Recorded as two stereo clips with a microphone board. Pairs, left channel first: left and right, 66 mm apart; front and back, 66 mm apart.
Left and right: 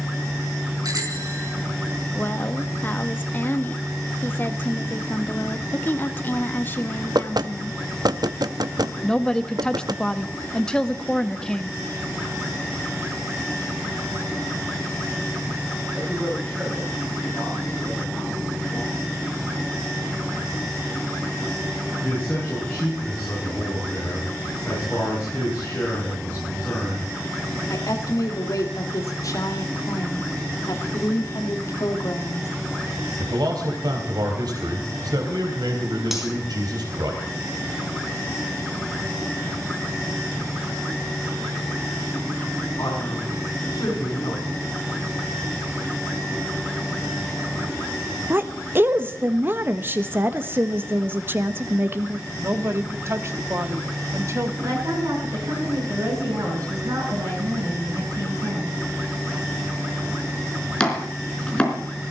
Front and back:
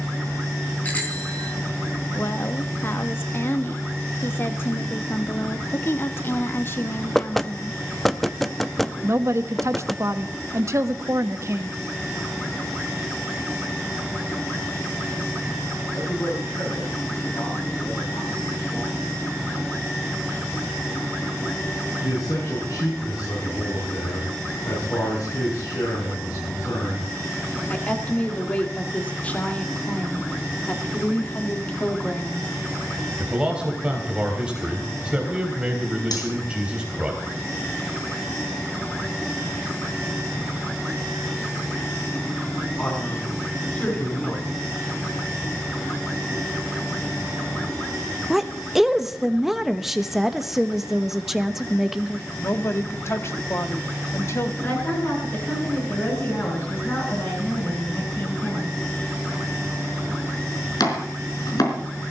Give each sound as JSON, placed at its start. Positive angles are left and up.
{"t": 0.8, "sound": "a bicycle bell", "azimuth_deg": -65, "distance_m": 5.5}
{"t": 2.1, "sound": "a woman speaking", "azimuth_deg": 40, "distance_m": 1.4}
{"t": 7.2, "sound": "knocking", "azimuth_deg": -90, "distance_m": 0.6}
{"t": 9.0, "sound": "a woman speaking", "azimuth_deg": 160, "distance_m": 1.1}
{"t": 15.9, "sound": "a man speaking", "azimuth_deg": -15, "distance_m": 10.0}
{"t": 22.0, "sound": "a man speaking", "azimuth_deg": 20, "distance_m": 8.0}
{"t": 27.7, "sound": "a woman speaking", "azimuth_deg": 65, "distance_m": 2.0}
{"t": 33.2, "sound": "a man speaking", "azimuth_deg": -105, "distance_m": 4.0}
{"t": 36.1, "sound": "cutlery clinking", "azimuth_deg": -5, "distance_m": 4.5}
{"t": 42.8, "sound": "a man speaking", "azimuth_deg": 65, "distance_m": 8.5}
{"t": 48.3, "sound": "a woman speaking", "azimuth_deg": -100, "distance_m": 1.1}
{"t": 52.4, "sound": "a woman speaking", "azimuth_deg": -45, "distance_m": 1.6}
{"t": 54.6, "sound": "a woman speaking", "azimuth_deg": -55, "distance_m": 9.0}
{"t": 60.8, "sound": "chopping", "azimuth_deg": 15, "distance_m": 4.0}